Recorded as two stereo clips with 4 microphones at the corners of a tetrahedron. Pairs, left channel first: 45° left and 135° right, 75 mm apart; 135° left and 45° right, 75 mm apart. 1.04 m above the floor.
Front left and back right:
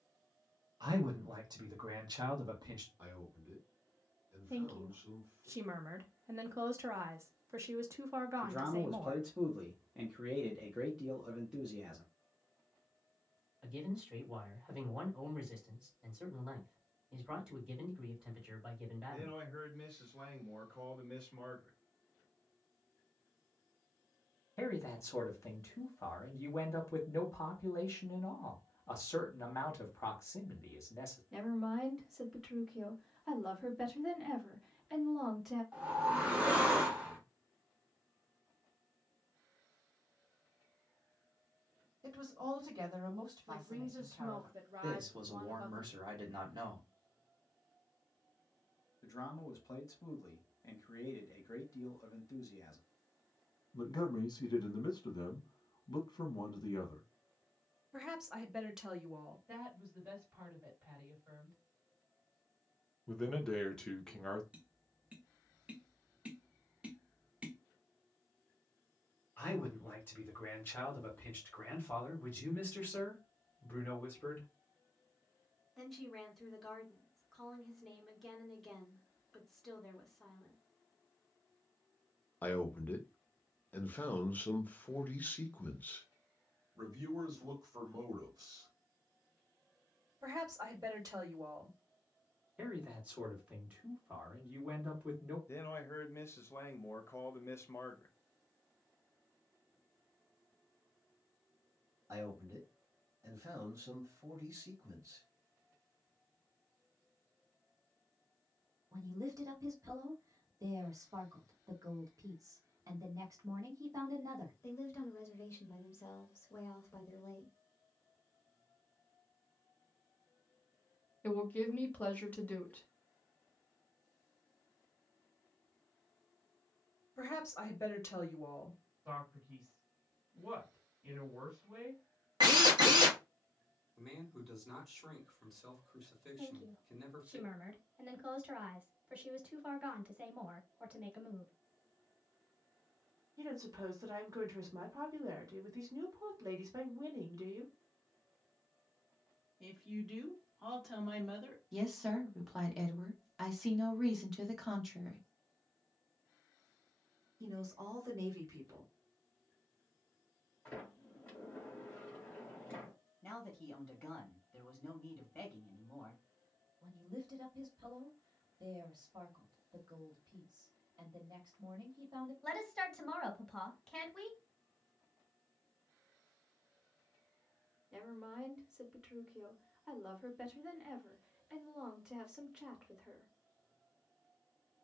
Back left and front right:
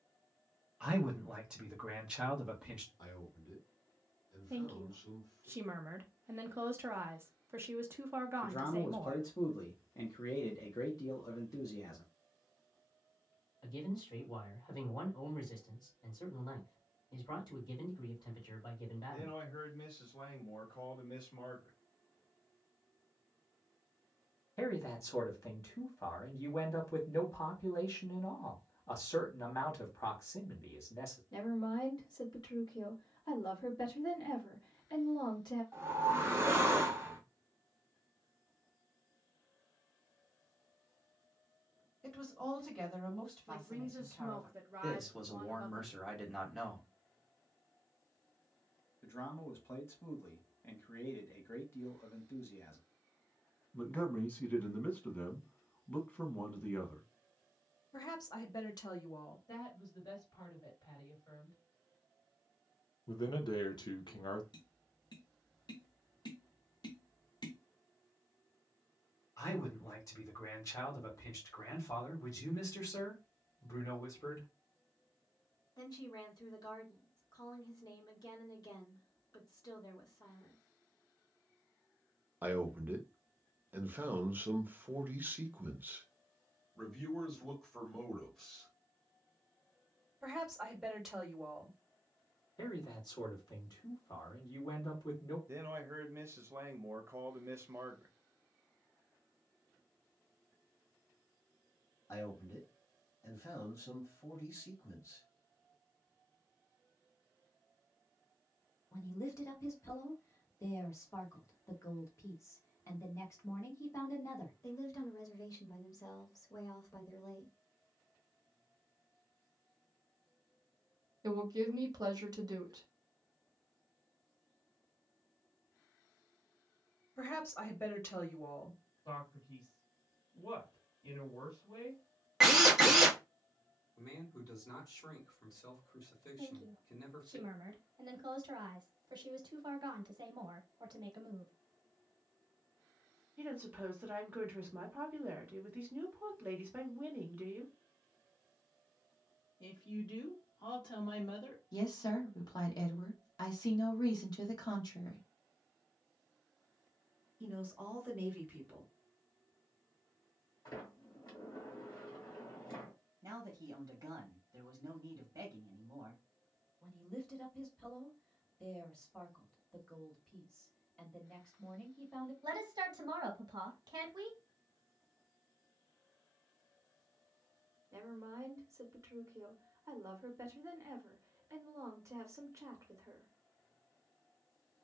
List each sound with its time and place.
0.8 s a man speaking: 120° right, 0.7 m
3.0 s a man speaking: 160° left, 1.7 m
4.5 s a woman speaking: 95° right, 0.6 m
8.4 s a man speaking: 145° left, 0.6 m
13.6 s a man speaking: 145° left, 1.7 m
19.1 s a man speaking: 130° left, 1.3 m
24.6 s a man speaking: 90° left, 1.1 m
31.3 s a woman speaking: 140° left, 1.2 m
35.7 s a whoosh: 75° right, 0.7 m
42.0 s a woman speaking: 140° right, 1.3 m
43.5 s a woman speaking: 110° right, 0.7 m
44.8 s a man speaking: 135° right, 1.0 m
49.0 s a man speaking: 85° left, 0.9 m
53.7 s a man speaking: 70° left, 0.8 m
57.9 s a woman speaking: 145° left, 0.6 m
59.5 s a woman speaking: 155° left, 1.7 m
63.1 s a man speaking: 125° left, 0.7 m
64.5 s tapping: 150° left, 0.6 m
69.4 s a man speaking: 105° left, 1.2 m
75.8 s a woman speaking: 135° left, 1.2 m
82.4 s a man speaking: 5° right, 0.5 m
86.8 s a man speaking: 140° right, 1.3 m
90.2 s a woman speaking: 130° right, 1.3 m
92.6 s a man speaking: 155° left, 1.3 m
95.5 s a man speaking: straight ahead, 0.5 m
102.1 s a man speaking: 175° left, 1.3 m
108.9 s a woman speaking: 175° right, 0.9 m
114.6 s a woman speaking: 100° left, 0.9 m
121.2 s a woman speaking: 20° right, 0.6 m
127.2 s a woman speaking: 85° left, 0.9 m
129.1 s a man speaking: 155° left, 1.7 m
132.4 s a drill: 130° right, 0.8 m
134.0 s a man speaking: 135° left, 1.3 m
136.4 s a woman speaking: 65° right, 0.9 m
143.4 s a woman speaking: 105° right, 1.0 m
149.6 s a woman speaking: 135° left, 1.3 m
151.7 s a woman speaking: 140° left, 1.0 m
157.4 s a woman speaking: 110° right, 1.1 m
160.7 s a sliding door: 115° left, 1.4 m
163.2 s a man speaking: 30° right, 0.8 m
166.8 s a woman speaking: 145° right, 1.2 m
172.4 s a woman speaking: 40° right, 1.0 m
177.9 s a woman speaking: 60° right, 0.9 m